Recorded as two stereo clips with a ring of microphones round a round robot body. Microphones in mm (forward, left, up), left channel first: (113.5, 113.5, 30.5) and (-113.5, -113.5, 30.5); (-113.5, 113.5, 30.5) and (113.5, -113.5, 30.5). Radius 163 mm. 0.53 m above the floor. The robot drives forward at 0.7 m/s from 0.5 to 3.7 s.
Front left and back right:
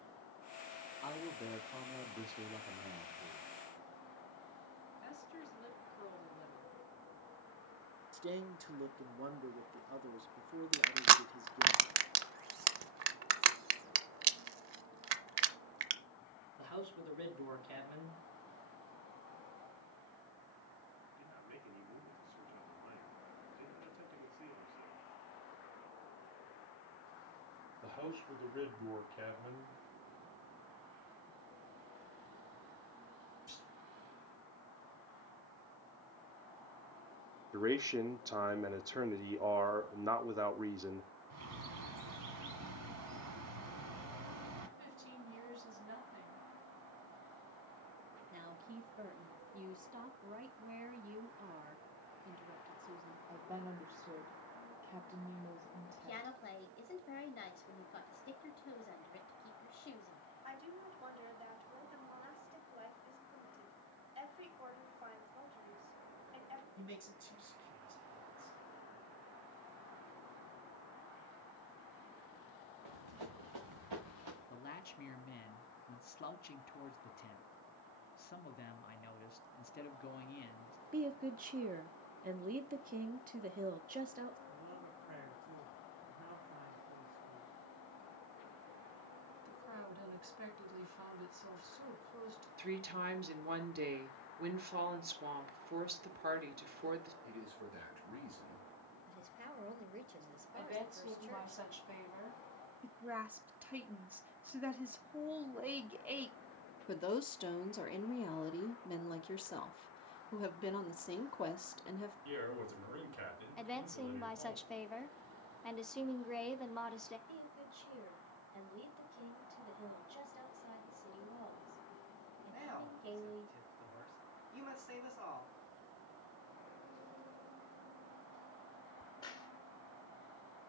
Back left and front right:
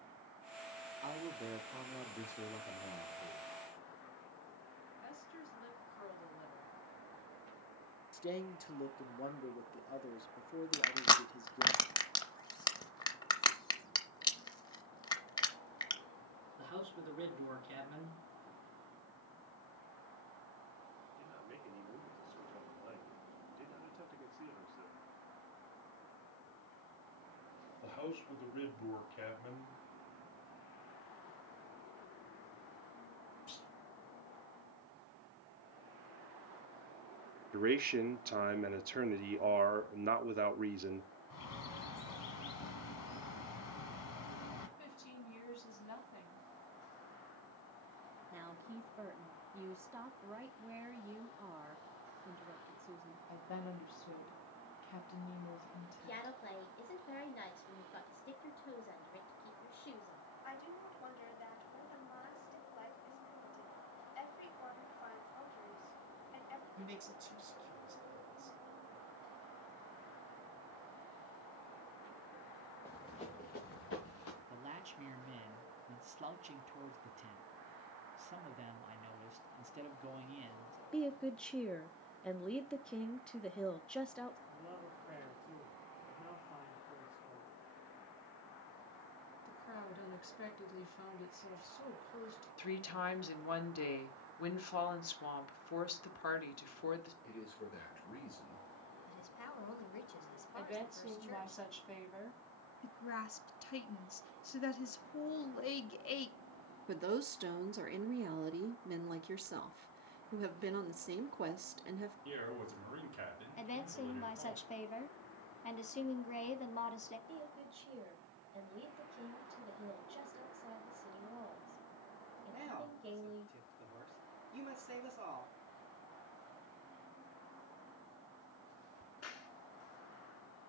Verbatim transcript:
I will bear Conrad Bristol like a man to thee. Esther's lip curled a little. Staying to look in wonder with the others before the others did his gift. The house with the red door, cabman. Did not make any move to search out the light. Did not attempt to conceal himself. The house with the red door, cabman. Duration, time, and eternity are, not without reason. Fifteen years is nothing. Now, Keith Burton, you stop right where you are, interrupted Susan. I then understood Captain Nemo's intent. Piano playing isn't very nice when you've got to stick your toes under it to keep your shoes on. I do not wonder that when a monastic life is promoted, every order finds altaries, and every... He makes it too secure, I suppose. The Latchmere men went slouching towards the tent. Some of them, I noticed, instead of going in... Be of good cheer, and lead the king to the hill just out... Another prayer, too. Now find full strength. The crowd unexpectedly found itself so close to... Three times in one day, windfall and swamp forced the party to ford the... It is for that reason. But his power only reaches as far as the first church. I by such favor. The grasp tightens so that his whole leg aches. For those stones are in reality men like yourself, who have been on the same quest and have... Here was a marine captain... Advancing by such favor, and assuming grave and modest... Be of good cheer, and lead the king to the hill just outside the city walls. And now, gaily... said Tip the horse, you must save us all.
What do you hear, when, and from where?
1.0 s a man speaking: 5° right, 1.4 m; by 3.5 s 175° right, 1.7 m
5.0 s a woman speaking: 95° left, 1.4 m
8.1 s a man speaking: 170° right, 0.8 m
10.7 s crushing: 145° right, 0.7 m
16.6 s a man speaking: 100° right, 4.5 m
21.1 s a man speaking: 105° right, 5 m
27.8 s a man speaking: 150° left, 3.5 m
33.5 s a clunk: 145° left, 3.5 m
37.5 s a man speaking: 65° right, 0.8 m
41.3 s a bird: straight behind, 1.5 m
44.8 s a woman speaking: 170° left, 5 m
48.3 s a woman speaking: 115° right, 0.9 m
53.3 s a woman speaking: 145° left, 1.0 m
55.9 s a woman speaking: 90° left, 1.1 m
60.4 s a woman speaking: 155° left, 3.5 m
66.8 s a man speaking: 80° right, 4.5 m
72.8 s running footsteps: 145° right, 2 m; by 74.4 s straight behind, 3 m
74.5 s a man speaking: 10° left, 1.0 m
80.9 s a woman speaking: 140° right, 0.6 m
84.5 s a man speaking: 130° right, 1.5 m
89.5 s a woman speaking: 175° right, 2.5 m
92.6 s a woman speaking: 170° left, 1.5 m
97.2 s a man speaking: 165° right, 2.5 m
99.1 s a woman speaking: 160° left, 1.6 m
100.5 s a woman speaking: 135° right, 4 m
102.8 s a woman speaking: 145° left, 0.8 m
106.9 s a woman speaking: 20° right, 0.7 m
112.2 s a man speaking: 110° right, 6 m
113.6 s a woman speaking: 130° left, 0.7 m
117.3 s a woman speaking: 115° right, 3.5 m
122.5 s a man speaking: 115° right, 5 m
129.0 s a crack: 115° left, 1.1 m